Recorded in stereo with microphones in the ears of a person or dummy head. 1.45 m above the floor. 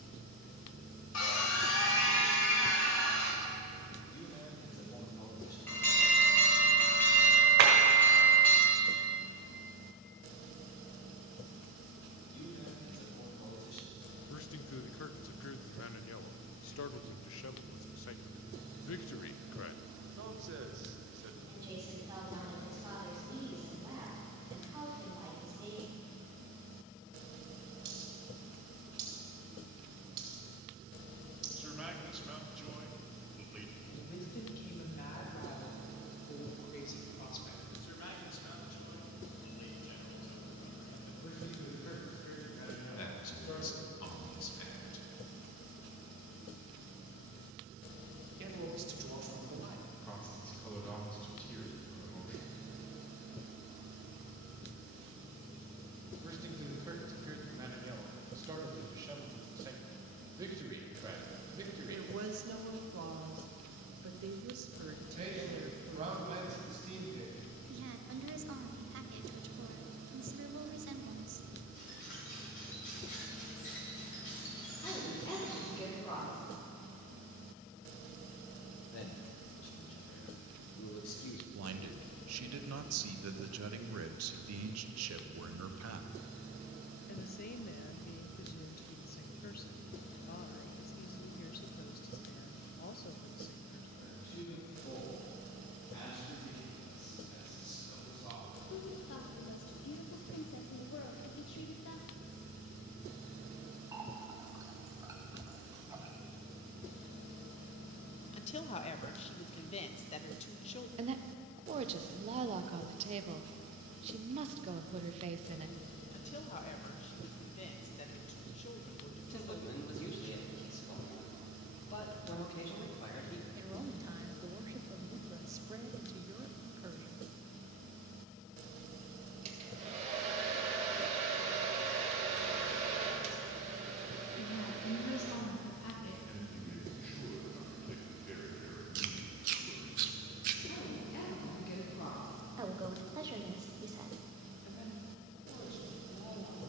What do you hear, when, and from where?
1.1 s a scream: 85° left, 1.3 m; by 3.4 s 65° left (ahead or behind), 3 m
4.1 s a man speaking: 20° left (ahead or behind), 2.5 m
5.7 s an alarm: 10° left (ahead or behind), 3.5 m
7.6 s a clap: 50° right (ahead or behind), 1.6 m
12.3 s a man speaking: 85° left, 4.5 m
14.3 s a man speaking: 70° left (ahead or behind), 0.5 m
20.1 s a man speaking: 65° right (ahead or behind), 1.0 m
21.5 s a woman speaking: 20° right (ahead or behind), 3 m
27.9 s a dropped coin: 20° right (ahead or behind), 2 m
31.6 s a man speaking: 5° right (ahead or behind), 1.6 m
33.9 s a woman speaking: 45° left (ahead or behind), 2.0 m
37.8 s a man speaking: 80° left, 2.0 m
41.2 s a man speaking: 55° left (ahead or behind), 1.8 m
42.9 s a man speaking: 75° left (ahead or behind), 1.7 m
48.4 s a man speaking: 55° right (ahead or behind), 1.6 m
50.0 s a man speaking: 5° left (ahead or behind), 2 m
56.2 s a man speaking: 15° right (ahead or behind), 1.5 m
61.9 s a woman speaking: 80° right, 0.7 m
65.2 s a man speaking: 40° right (ahead or behind), 2.0 m
67.7 s a woman speaking: 65° right (ahead or behind), 1.0 m
71.8 s a squeak: 45° left (ahead or behind), 1.8 m
74.8 s a woman speaking: 20° left (ahead or behind), 3.5 m
78.9 s a man speaking: 75° left (ahead or behind), 0.9 m
81.5 s a man speaking: 85° right, 0.8 m
87.1 s a woman speaking: 50° left (ahead or behind), 0.6 m
94.0 s a man speaking: 70° left (ahead or behind), 3 m
98.7 s a woman speaking: 65° left (ahead or behind), 0.6 m
103.9 s a running tap: 15° right (ahead or behind), 1.1 m
108.3 s a woman speaking: 35° left (ahead or behind), 0.6 m
111.0 s a woman speaking: 35° right (ahead or behind), 0.7 m
116.1 s a woman speaking: 35° left (ahead or behind), 0.8 m
119.3 s a man speaking: 40° left (ahead or behind), 2 m
123.5 s a woman speaking: 15° right (ahead or behind), 0.7 m
129.4 s a hair dryer: 35° right (ahead or behind), 1.4 m
134.4 s a woman speaking: 70° left (ahead or behind), 1.2 m
136.3 s a man speaking: 10° left (ahead or behind), 1.2 m
138.9 s chewing: 45° right (ahead or behind), 0.6 m
140.7 s a woman speaking: 50° left (ahead or behind), 1.3 m
142.6 s a woman speaking: 20° right (ahead or behind), 0.9 m
144.7 s a woman speaking: 55° left (ahead or behind), 3 m